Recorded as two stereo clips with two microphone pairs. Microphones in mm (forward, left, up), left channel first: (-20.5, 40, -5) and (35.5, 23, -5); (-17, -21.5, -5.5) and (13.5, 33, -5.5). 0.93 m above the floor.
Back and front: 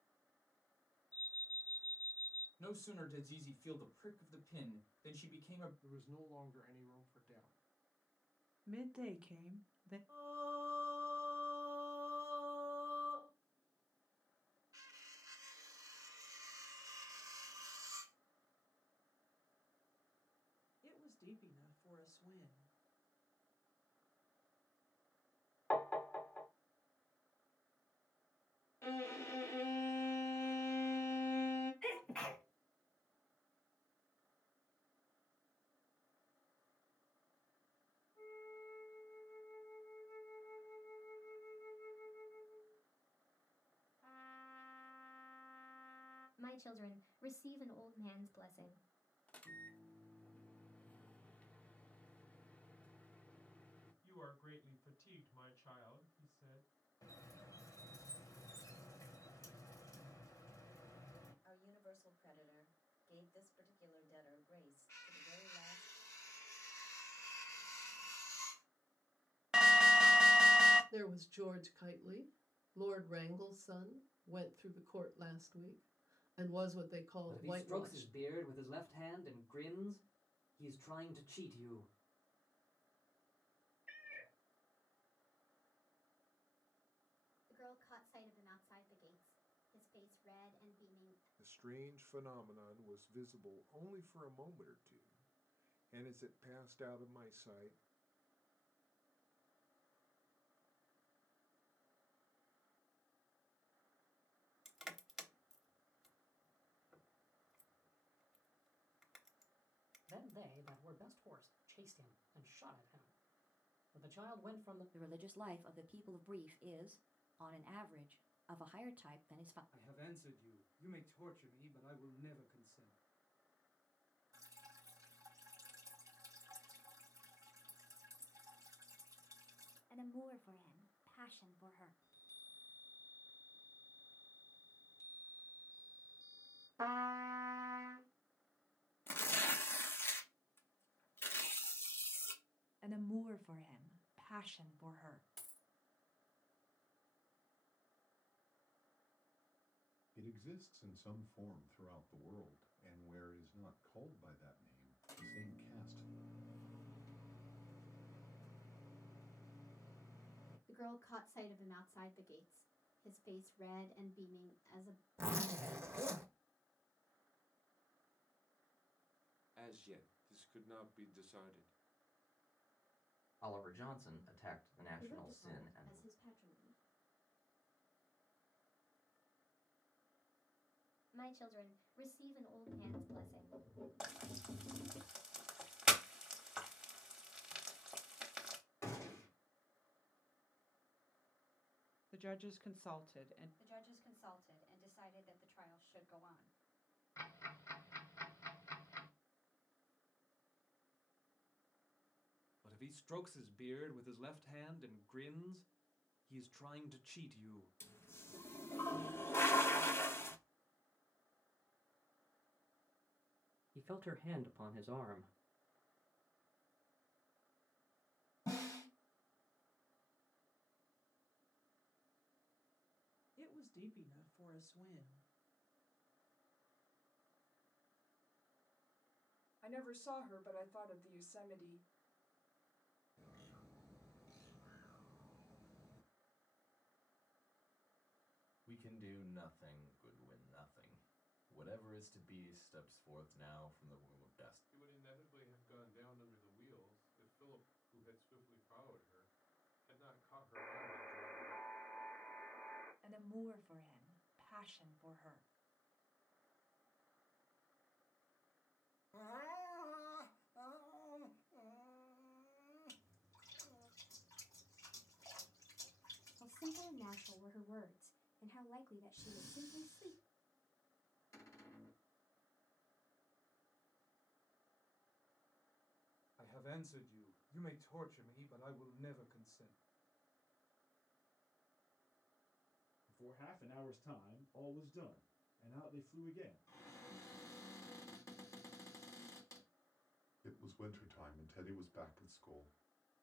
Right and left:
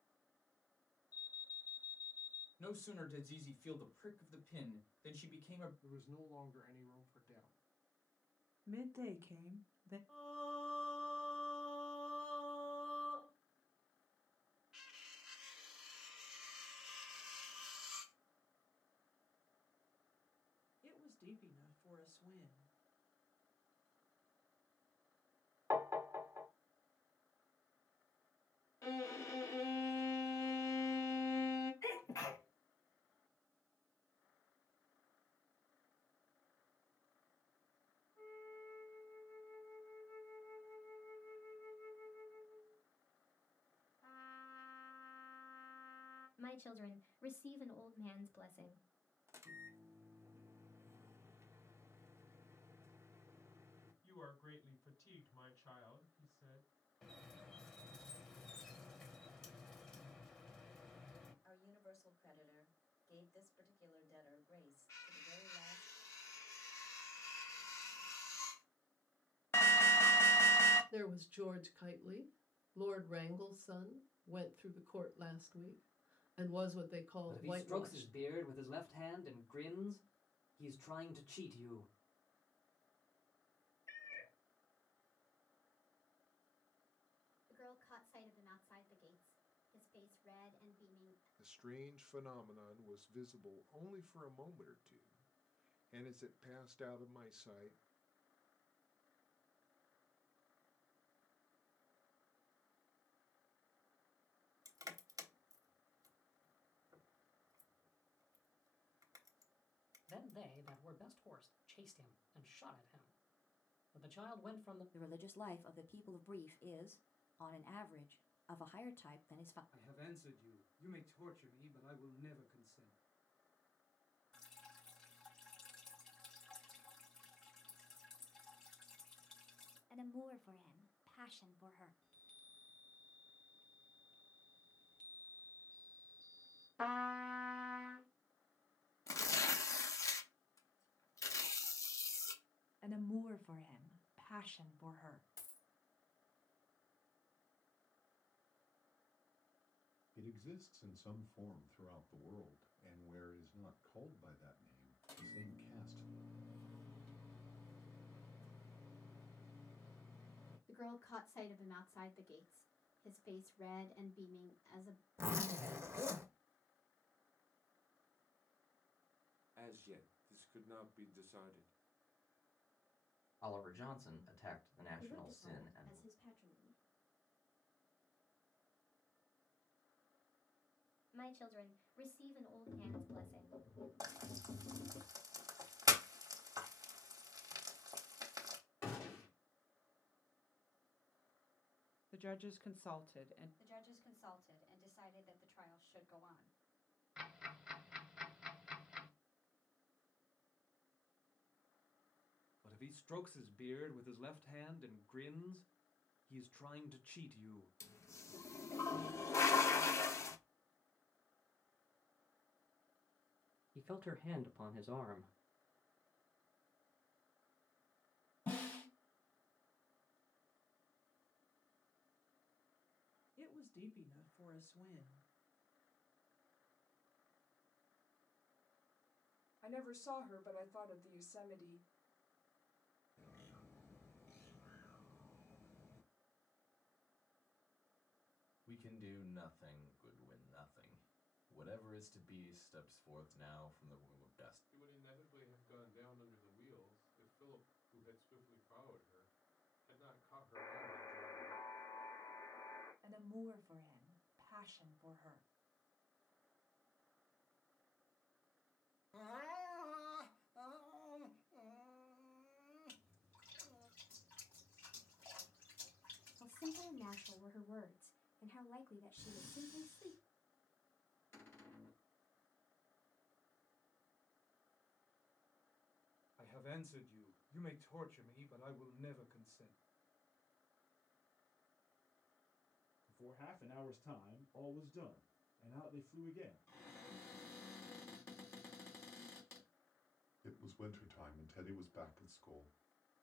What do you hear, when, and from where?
1.1 s an alarm: 130° right, 1.7 m
2.6 s a man speaking: 165° right, 2.5 m
5.8 s a man speaking: 135° right, 1.8 m
8.7 s a woman speaking: 55° left, 0.9 m
10.1 s singing: 45° right, 1.1 m
14.7 s cutlery clinking: 20° right, 0.9 m
20.8 s a woman speaking: 175° right, 1.4 m
25.7 s tapping: 100° left, 0.8 m
28.8 s a violin: 155° right, 1.9 m
31.8 s a sneeze: 120° right, 1.5 m
38.1 s a flute: 170° right, 2.5 m
44.0 s a trumpet: 135° right, 1.7 m
46.4 s a woman speaking: 170° right, 1.0 m
49.3 s a microwave: 95° left, 0.6 m
54.0 s a woman speaking: 155° right, 3.5 m
57.0 s a squeak: 165° left, 1.3 m
61.4 s a woman speaking: 155° right, 3 m
64.9 s cutlery clinking: 155° right, 1.6 m
69.5 s an alarm: 95° right, 0.7 m
70.9 s a woman speaking: straight ahead, 1.0 m
77.3 s a man speaking: 160° right, 2 m
83.9 s a cat meowing: 85° right, 0.8 m
87.5 s a woman speaking: 175° right, 3.5 m
91.4 s a man speaking: 15° right, 0.6 m
104.7 s crushing: 65° left, 1.0 m
110.1 s a man speaking: 35° right, 1.1 m
114.9 s a woman speaking: 75° right, 0.7 m
119.7 s a man speaking: 145° right, 3 m
124.3 s dripping: 40° right, 0.9 m
129.9 s a woman speaking: 155° left, 0.7 m
132.0 s a chime: 175° left, 1.1 m
136.8 s a trumpet: 15° right, 0.7 m
139.1 s tearing paper: 145° right, 0.6 m
142.8 s a woman speaking: 85° right, 0.7 m
145.4 s a dropped coin: 105° right, 1.1 m
150.2 s a man speaking: 145° right, 2.5 m
155.0 s a microwave: 170° right, 2.5 m
160.7 s a woman speaking: 165° right, 1.9 m
165.2 s a zipper: 25° left, 1.1 m
169.6 s a man speaking: 55° left, 0.9 m
173.4 s a man speaking: 155° right, 2.5 m
175.0 s a woman speaking: 170° right, 1.7 m
181.1 s a woman speaking: straight behind, 1.8 m
182.7 s tapping: 120° right, 1.0 m
184.0 s frying: 60° left, 1.1 m
188.8 s a gunshot: 160° right, 2 m
192.1 s a woman speaking: 150° right, 0.5 m
193.6 s a woman speaking: 145° right, 2 m
197.2 s ticking: 140° left, 1.0 m
202.6 s a man speaking: 120° right, 0.7 m
207.8 s a toilet flushing: 155° right, 0.5 m
213.8 s a man speaking: 15° left, 0.5 m
218.5 s a snare drum: 175° right, 3.5 m
223.4 s a woman speaking: 170° right, 1.2 m
229.6 s a woman speaking: 145° right, 2.0 m
233.2 s a bird: 160° right, 2.5 m
238.7 s a man speaking: 145° right, 2.5 m
244.7 s a man speaking: 150° right, 3 m
250.6 s a buzzer: 125° right, 1.1 m
253.0 s a woman speaking: 60° left, 1.0 m
259.1 s crying: 160° left, 0.5 m
262.9 s a splash: 170° right, 3 m
266.4 s a woman speaking: 170° right, 1.2 m
269.2 s breathing: 165° right, 3.5 m
271.3 s a cupboard door: 165° right, 2.5 m
276.4 s a man speaking: 160° right, 2.5 m
283.1 s a man speaking: 165° right, 2.5 m
286.7 s a cupboard door: 165° right, 1.8 m
290.4 s a man speaking: 150° right, 2 m